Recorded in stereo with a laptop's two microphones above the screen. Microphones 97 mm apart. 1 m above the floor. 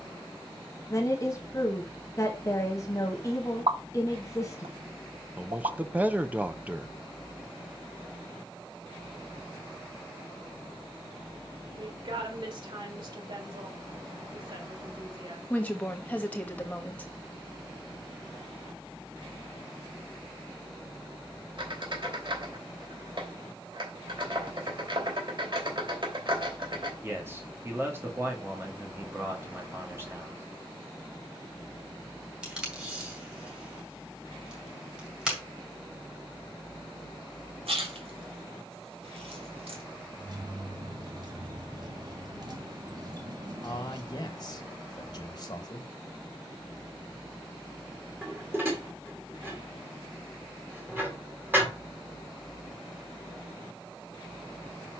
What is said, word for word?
then it is proved that there is no evil in existence. So much the better, Doctor. We've got him this time, Mister Denzel, he said with enthusiasm. Winterbourne hesitated a moment. Yes, he loves the white woman whom he brought to my father's house. Ah, uh, yes, said Joyce softly.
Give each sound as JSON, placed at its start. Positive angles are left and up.
{"t": 0.9, "sound": "a woman speaking", "side_deg": 35, "distance_m": 1.1}
{"t": 3.7, "sound": "a pop", "side_deg": -70, "distance_m": 1.0}
{"t": 5.4, "sound": "a man speaking", "side_deg": -15, "distance_m": 0.6}
{"t": 11.8, "sound": "a woman speaking", "side_deg": -55, "distance_m": 3.5}
{"t": 15.5, "sound": "a woman speaking", "side_deg": 15, "distance_m": 1.2}
{"t": 21.6, "sound": "a squeak", "side_deg": -55, "distance_m": 3.0}
{"t": 27.0, "sound": "a man speaking", "side_deg": -25, "distance_m": 1.7}
{"t": 32.4, "sound": "tape being pulled", "side_deg": -10, "distance_m": 2.0}
{"t": 37.7, "sound": "a splash", "side_deg": -75, "distance_m": 2.0}
{"t": 40.2, "sound": "keys jangling", "side_deg": -45, "distance_m": 1.2}
{"t": 43.6, "sound": "a man speaking", "side_deg": 45, "distance_m": 1.4}
{"t": 48.2, "sound": "dishes clattering", "side_deg": -20, "distance_m": 2.5}